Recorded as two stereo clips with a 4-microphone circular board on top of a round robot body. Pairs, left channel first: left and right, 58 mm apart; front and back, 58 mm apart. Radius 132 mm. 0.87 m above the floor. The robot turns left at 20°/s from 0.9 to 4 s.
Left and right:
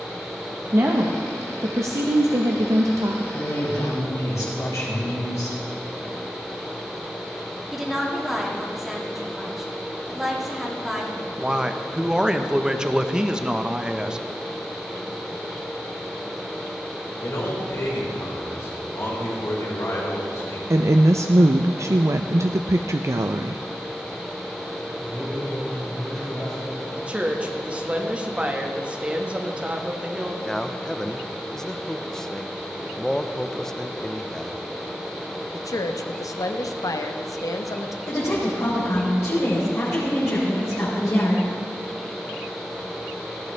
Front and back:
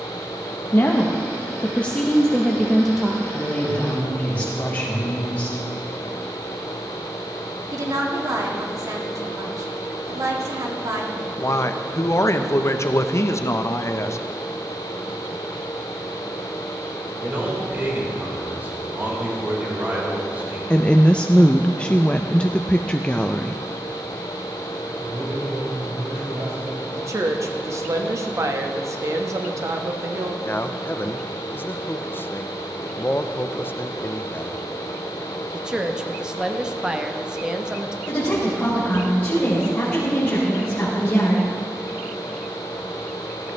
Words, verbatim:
No. The proceedings they had begun to talk about. Really found the expression he used. He did not rely upon Sandra too much. Likes to have it by him. Why, who are influential if he is not, I ask? In old pagan times, long before the arrival of his king. And in this mood she went into the picture gallery. Church with a slender spire that stands on the top of the hill. Now, heaven is the hopeless thing, more hopeless than any hell. The church with a slender spire that stands on the top. The detective called the cop two days after the interview at Scotland Yard.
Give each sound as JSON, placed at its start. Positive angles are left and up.
{"t": 0.7, "sound": "a woman speaking", "azimuth_deg": -45, "distance_m": 1.1}
{"t": 3.3, "sound": "a woman speaking", "azimuth_deg": 80, "distance_m": 6.0}
{"t": 7.7, "sound": "a woman speaking", "azimuth_deg": -175, "distance_m": 2.5}
{"t": 11.4, "sound": "a man speaking", "azimuth_deg": -15, "distance_m": 1.0}
{"t": 17.2, "sound": "a man speaking", "azimuth_deg": 125, "distance_m": 4.0}
{"t": 20.7, "sound": "a woman speaking", "azimuth_deg": -70, "distance_m": 0.6}
{"t": 24.9, "sound": "a man speaking", "azimuth_deg": 175, "distance_m": 5.5}
{"t": 26.9, "sound": "a woman speaking", "azimuth_deg": -160, "distance_m": 1.6}
{"t": 30.4, "sound": "a man speaking", "azimuth_deg": 15, "distance_m": 0.9}
{"t": 35.5, "sound": "a woman speaking", "azimuth_deg": 105, "distance_m": 1.0}
{"t": 38.1, "sound": "a woman speaking", "azimuth_deg": 60, "distance_m": 3.5}